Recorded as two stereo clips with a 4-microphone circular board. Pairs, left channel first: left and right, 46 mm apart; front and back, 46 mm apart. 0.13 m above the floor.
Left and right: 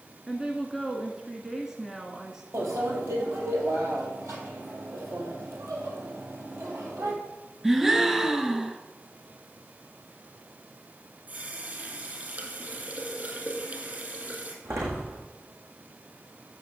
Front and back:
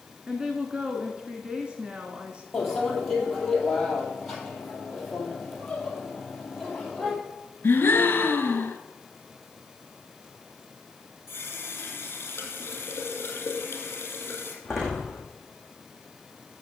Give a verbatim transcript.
And they will go in three days now, I suppose. Oh, someone did see it. Wow.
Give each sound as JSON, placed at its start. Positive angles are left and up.
{"t": 0.3, "sound": "a woman speaking", "azimuth_deg": -155, "distance_m": 1.5}
{"t": 2.5, "sound": "a microwave", "azimuth_deg": -80, "distance_m": 3.5}
{"t": 7.6, "sound": "a gasp", "azimuth_deg": -10, "distance_m": 1.3}
{"t": 11.3, "sound": "a running tap", "azimuth_deg": -35, "distance_m": 3.0}
{"t": 14.7, "sound": "a door slam", "azimuth_deg": -85, "distance_m": 6.0}